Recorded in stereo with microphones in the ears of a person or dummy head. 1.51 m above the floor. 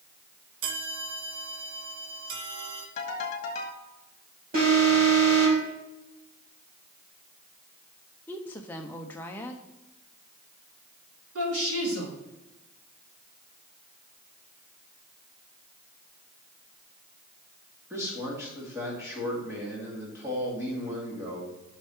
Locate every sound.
0.6 s a bell: 70° right (ahead or behind), 1.1 m
3.0 s a ringtone: 40° left (ahead or behind), 1.6 m
4.5 s an alarm: 55° right (ahead or behind), 3 m
8.3 s a woman speaking: 5° left (ahead or behind), 0.8 m
11.3 s a woman speaking: 85° right, 3.5 m
17.9 s a man speaking: 15° right (ahead or behind), 2.5 m